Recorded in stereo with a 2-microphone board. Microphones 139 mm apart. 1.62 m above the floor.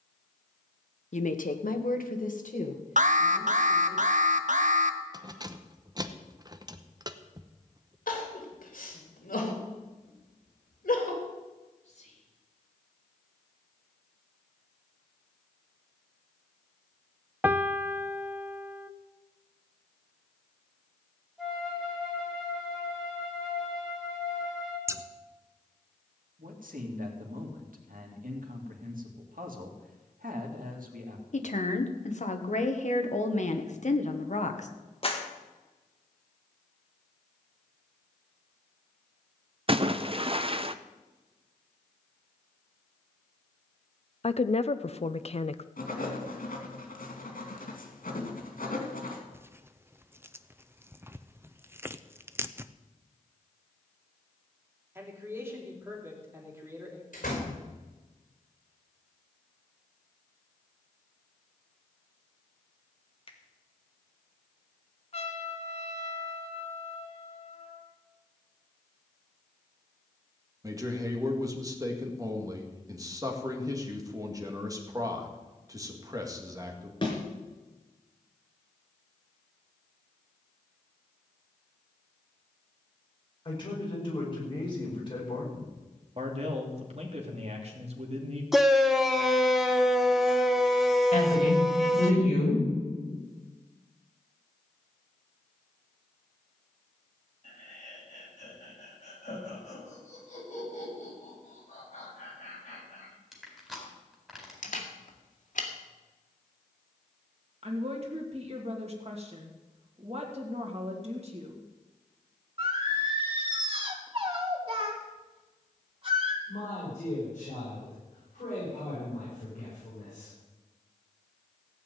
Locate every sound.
1.1 s a woman speaking: 55° left (ahead or behind), 1.1 m; by 4.0 s 50° left (ahead or behind), 3.5 m
3.0 s an alarm: 65° right (ahead or behind), 0.7 m
5.1 s keys jangling: 30° right (ahead or behind), 0.8 m
8.1 s crying: 85° left, 3 m
11.8 s whispering: 55° left (ahead or behind), 4 m
17.4 s a piano: 15° right (ahead or behind), 0.6 m
21.4 s a flute: centre (ahead or behind), 4 m
24.9 s scissors: 20° right (ahead or behind), 0.7 m
26.4 s a man speaking: 85° right, 2.5 m
31.3 s a woman speaking: 60° left (ahead or behind), 1.5 m
35.0 s a clap: 45° left (ahead or behind), 1.8 m
39.7 s a splash: 40° right (ahead or behind), 0.6 m
44.2 s a woman speaking: 50° left (ahead or behind), 0.6 m
45.8 s writing: 80° left, 2.5 m
49.3 s tearing paper: 15° right (ahead or behind), 0.5 m
55.0 s a man speaking: 15° right (ahead or behind), 3.5 m
57.1 s a door slam: 70° left (ahead or behind), 5.5 m
63.3 s a finger snap: 40° left (ahead or behind), 1.8 m
65.1 s a trumpet: 50° left (ahead or behind), 3 m
70.6 s a man speaking: 25° right (ahead or behind), 2 m
77.0 s a thud: 35° left (ahead or behind), 3.5 m
83.5 s a man speaking: 35° left (ahead or behind), 5.5 m
86.2 s a man speaking: 50° right (ahead or behind), 2.5 m
88.5 s a shout: centre (ahead or behind), 1.5 m
91.1 s a woman speaking: 50° left (ahead or behind), 6.5 m
97.4 s laughter: 55° left (ahead or behind), 7.5 m
103.3 s crushing: centre (ahead or behind), 4 m
104.6 s a camera shutter: 65° left (ahead or behind), 2 m
107.6 s a woman speaking: 50° right (ahead or behind), 1.9 m
112.6 s singing: 40° right (ahead or behind), 2.5 m
116.5 s a man speaking: 65° left (ahead or behind), 7 m